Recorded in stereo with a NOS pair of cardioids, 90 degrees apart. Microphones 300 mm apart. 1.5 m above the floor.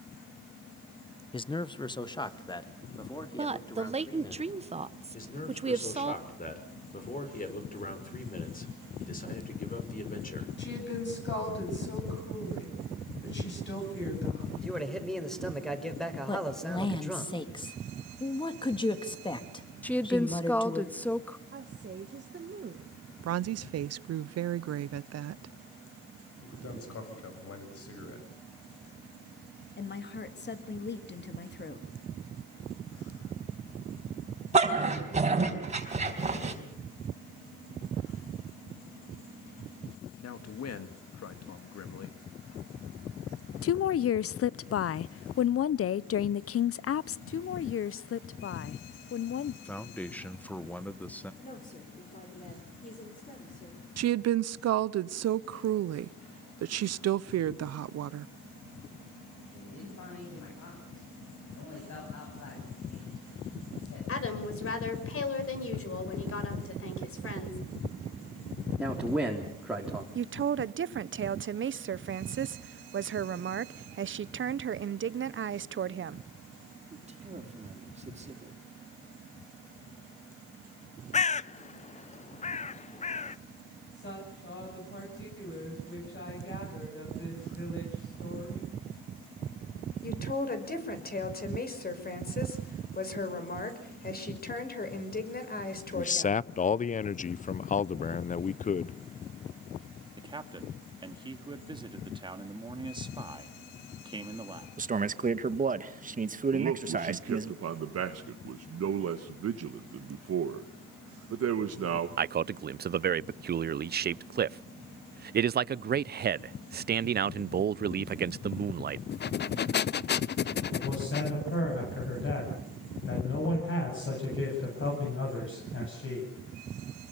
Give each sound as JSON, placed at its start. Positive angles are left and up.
{"t": 1.3, "sound": "a man speaking", "azimuth_deg": 15, "distance_m": 0.8}
{"t": 3.4, "sound": "a woman speaking", "azimuth_deg": -20, "distance_m": 1.3}
{"t": 5.1, "sound": "a man speaking", "azimuth_deg": 30, "distance_m": 6.0}
{"t": 10.6, "sound": "a woman speaking", "azimuth_deg": 40, "distance_m": 10.0}
{"t": 14.6, "sound": "a man speaking", "azimuth_deg": 0, "distance_m": 5.0}
{"t": 16.3, "sound": "a woman speaking", "azimuth_deg": 15, "distance_m": 3.0}
{"t": 19.8, "sound": "a woman speaking", "azimuth_deg": 5, "distance_m": 1.6}
{"t": 21.5, "sound": "a woman speaking", "azimuth_deg": -35, "distance_m": 1.8}
{"t": 23.2, "sound": "a woman speaking", "azimuth_deg": -60, "distance_m": 0.7}
{"t": 26.4, "sound": "a man speaking", "azimuth_deg": 50, "distance_m": 7.0}
{"t": 29.8, "sound": "a woman speaking", "azimuth_deg": 35, "distance_m": 3.0}
{"t": 34.5, "sound": "a dog barking", "azimuth_deg": -25, "distance_m": 4.0}
{"t": 40.1, "sound": "a man speaking", "azimuth_deg": 55, "distance_m": 2.5}
{"t": 43.6, "sound": "a woman speaking", "azimuth_deg": 50, "distance_m": 0.7}
{"t": 47.3, "sound": "a woman speaking", "azimuth_deg": 45, "distance_m": 0.7}
{"t": 49.6, "sound": "a man speaking", "azimuth_deg": 5, "distance_m": 1.3}
{"t": 51.4, "sound": "a woman speaking", "azimuth_deg": 25, "distance_m": 6.0}
{"t": 54.0, "sound": "a woman speaking", "azimuth_deg": -55, "distance_m": 0.7}
{"t": 59.5, "sound": "a man speaking", "azimuth_deg": 65, "distance_m": 10.0}
{"t": 64.1, "sound": "a woman speaking", "azimuth_deg": 45, "distance_m": 6.0}
{"t": 68.7, "sound": "a man speaking", "azimuth_deg": -5, "distance_m": 3.5}
{"t": 70.2, "sound": "a woman speaking", "azimuth_deg": -40, "distance_m": 1.0}
{"t": 76.9, "sound": "a man speaking", "azimuth_deg": -20, "distance_m": 4.5}
{"t": 81.1, "sound": "a bird", "azimuth_deg": 25, "distance_m": 0.6}
{"t": 83.9, "sound": "a woman speaking", "azimuth_deg": 35, "distance_m": 8.5}
{"t": 90.0, "sound": "a woman speaking", "azimuth_deg": 30, "distance_m": 5.5}
{"t": 96.0, "sound": "a man speaking", "azimuth_deg": 25, "distance_m": 0.5}
{"t": 100.2, "sound": "a man speaking", "azimuth_deg": -15, "distance_m": 2.5}
{"t": 104.8, "sound": "a man speaking", "azimuth_deg": -25, "distance_m": 1.4}
{"t": 106.5, "sound": "a man speaking", "azimuth_deg": -55, "distance_m": 1.5}
{"t": 112.2, "sound": "a man speaking", "azimuth_deg": -35, "distance_m": 0.5}
{"t": 119.1, "sound": "breathing", "azimuth_deg": 35, "distance_m": 0.5}
{"t": 120.7, "sound": "a man speaking", "azimuth_deg": 40, "distance_m": 8.5}